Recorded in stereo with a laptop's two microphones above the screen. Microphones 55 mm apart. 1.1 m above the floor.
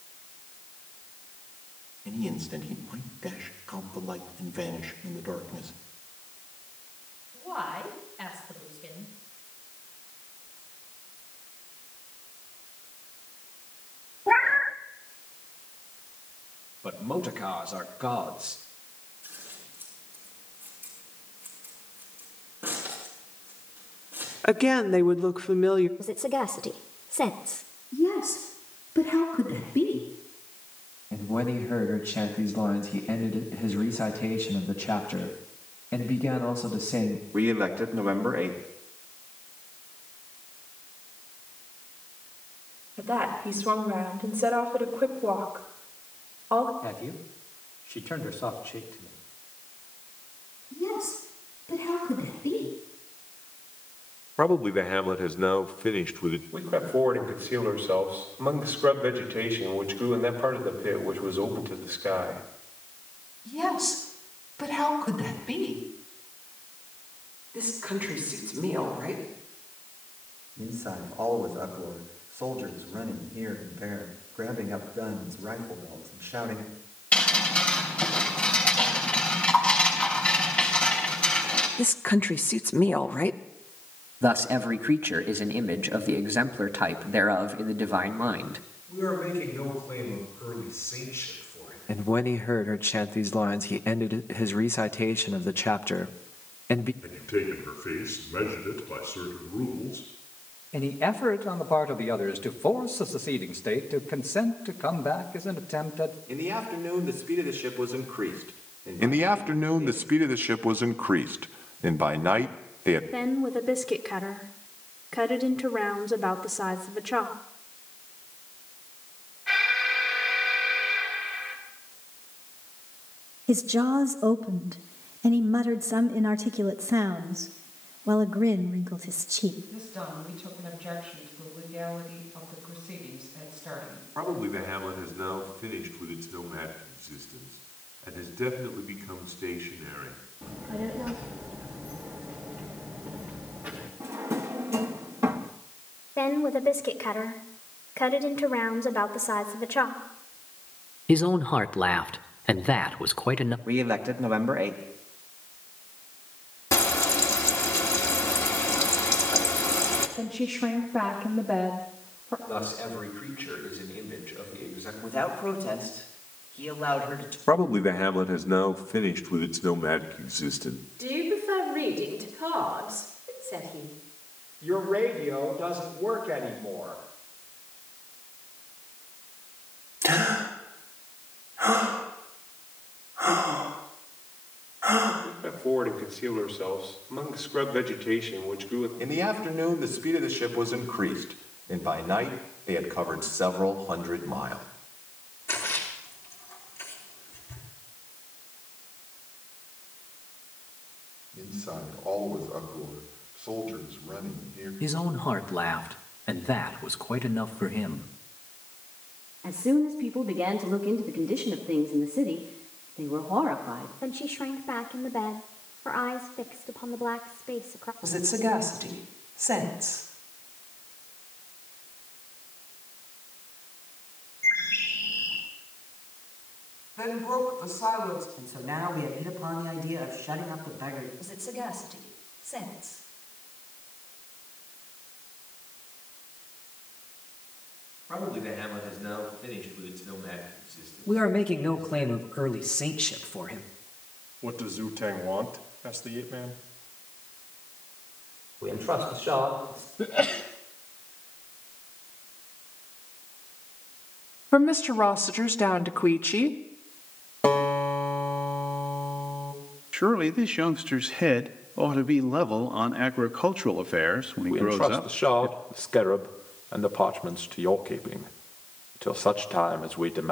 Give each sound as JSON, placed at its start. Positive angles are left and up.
{"t": 2.0, "sound": "a man speaking", "side_deg": -10, "distance_m": 2.0}
{"t": 7.3, "sound": "a woman speaking", "side_deg": -5, "distance_m": 7.0}
{"t": 14.3, "sound": "a cat meowing", "side_deg": 10, "distance_m": 0.9}
{"t": 16.8, "sound": "a man speaking", "side_deg": -30, "distance_m": 1.2}
{"t": 19.2, "sound": "scissors", "side_deg": -50, "distance_m": 7.0}
{"t": 24.4, "sound": "a woman speaking", "side_deg": 10, "distance_m": 0.7}
{"t": 26.0, "sound": "a woman speaking", "side_deg": 30, "distance_m": 0.8}
{"t": 27.9, "sound": "a woman speaking", "side_deg": 75, "distance_m": 3.5}
{"t": 31.1, "sound": "a man speaking", "side_deg": 60, "distance_m": 1.6}
{"t": 37.3, "sound": "a man speaking", "side_deg": -55, "distance_m": 1.9}
{"t": 43.0, "sound": "a woman speaking", "side_deg": -55, "distance_m": 4.0}
{"t": 46.8, "sound": "a man speaking", "side_deg": 70, "distance_m": 2.0}
{"t": 50.7, "sound": "a woman speaking", "side_deg": 85, "distance_m": 10.0}
{"t": 54.4, "sound": "a man speaking", "side_deg": 25, "distance_m": 0.8}
{"t": 56.5, "sound": "a man speaking", "side_deg": -55, "distance_m": 3.0}
{"t": 63.5, "sound": "a woman speaking", "side_deg": 5, "distance_m": 5.5}
{"t": 67.5, "sound": "a woman speaking", "side_deg": -35, "distance_m": 4.5}
{"t": 70.6, "sound": "a man speaking", "side_deg": -70, "distance_m": 4.5}
{"t": 77.1, "sound": "dripping", "side_deg": 25, "distance_m": 3.0}
{"t": 81.8, "sound": "a woman speaking", "side_deg": 40, "distance_m": 0.6}
{"t": 84.2, "sound": "a man speaking", "side_deg": -55, "distance_m": 1.2}
{"t": 88.9, "sound": "a man speaking", "side_deg": 75, "distance_m": 9.5}
{"t": 91.9, "sound": "a man speaking", "side_deg": 55, "distance_m": 0.5}
{"t": 97.0, "sound": "a man speaking", "side_deg": 80, "distance_m": 4.5}
{"t": 100.7, "sound": "a man speaking", "side_deg": 55, "distance_m": 1.1}
{"t": 106.3, "sound": "a man speaking", "side_deg": -65, "distance_m": 3.5}
{"t": 109.0, "sound": "a man speaking", "side_deg": -40, "distance_m": 0.7}
{"t": 113.1, "sound": "a woman speaking", "side_deg": 0, "distance_m": 0.8}
{"t": 119.5, "sound": "an alarm", "side_deg": 0, "distance_m": 3.5}
{"t": 123.5, "sound": "a woman speaking", "side_deg": -70, "distance_m": 0.8}
{"t": 129.7, "sound": "a woman speaking", "side_deg": -20, "distance_m": 6.5}
{"t": 134.2, "sound": "a man speaking", "side_deg": -80, "distance_m": 3.5}
{"t": 140.4, "sound": "a child speaking", "side_deg": -50, "distance_m": 1.6}
{"t": 144.0, "sound": "a drawer", "side_deg": -70, "distance_m": 0.8}
{"t": 146.2, "sound": "a woman speaking", "side_deg": 70, "distance_m": 1.6}
{"t": 151.1, "sound": "a man speaking", "side_deg": 25, "distance_m": 0.7}
{"t": 153.7, "sound": "a man speaking", "side_deg": -60, "distance_m": 1.1}
{"t": 156.7, "sound": "frying", "side_deg": 80, "distance_m": 1.3}
{"t": 160.2, "sound": "a woman speaking", "side_deg": 0, "distance_m": 1.2}
{"t": 162.5, "sound": "a man speaking", "side_deg": 50, "distance_m": 5.5}
{"t": 165.0, "sound": "a man speaking", "side_deg": 45, "distance_m": 4.0}
{"t": 167.5, "sound": "a man speaking", "side_deg": 75, "distance_m": 0.8}
{"t": 171.0, "sound": "a woman speaking", "side_deg": -75, "distance_m": 4.0}
{"t": 173.3, "sound": "a cowbell", "side_deg": -70, "distance_m": 2.0}
{"t": 174.6, "sound": "a man speaking", "side_deg": -40, "distance_m": 3.0}
{"t": 180.0, "sound": "a gasp", "side_deg": -70, "distance_m": 6.5}
{"t": 185.2, "sound": "a man speaking", "side_deg": 10, "distance_m": 3.0}
{"t": 189.0, "sound": "a man speaking", "side_deg": -70, "distance_m": 2.0}
{"t": 195.5, "sound": "a splash", "side_deg": 70, "distance_m": 3.5}
{"t": 201.3, "sound": "a man speaking", "side_deg": -25, "distance_m": 3.5}
{"t": 204.8, "sound": "a man speaking", "side_deg": 55, "distance_m": 1.1}
{"t": 209.4, "sound": "a woman speaking", "side_deg": -70, "distance_m": 1.3}
{"t": 214.0, "sound": "a woman speaking", "side_deg": 55, "distance_m": 1.0}
{"t": 218.0, "sound": "a woman speaking", "side_deg": -80, "distance_m": 3.0}
{"t": 224.4, "sound": "a bird", "side_deg": 85, "distance_m": 8.0}
{"t": 227.0, "sound": "a woman speaking", "side_deg": 85, "distance_m": 7.0}
{"t": 228.4, "sound": "a man speaking", "side_deg": -85, "distance_m": 6.0}
{"t": 231.2, "sound": "a woman speaking", "side_deg": 0, "distance_m": 4.5}
{"t": 238.1, "sound": "a man speaking", "side_deg": 10, "distance_m": 9.5}
{"t": 241.1, "sound": "a man speaking", "side_deg": 25, "distance_m": 1.1}
{"t": 244.4, "sound": "a man speaking", "side_deg": -60, "distance_m": 1.4}
{"t": 248.6, "sound": "a man speaking", "side_deg": -80, "distance_m": 3.0}
{"t": 250.0, "sound": "a sneeze", "side_deg": 35, "distance_m": 0.9}
{"t": 254.5, "sound": "a woman speaking", "side_deg": 50, "distance_m": 0.8}
{"t": 257.4, "sound": "a guitar", "side_deg": 40, "distance_m": 1.8}
{"t": 259.9, "sound": "a man speaking", "side_deg": -15, "distance_m": 0.5}
{"t": 264.5, "sound": "a man speaking", "side_deg": 25, "distance_m": 0.8}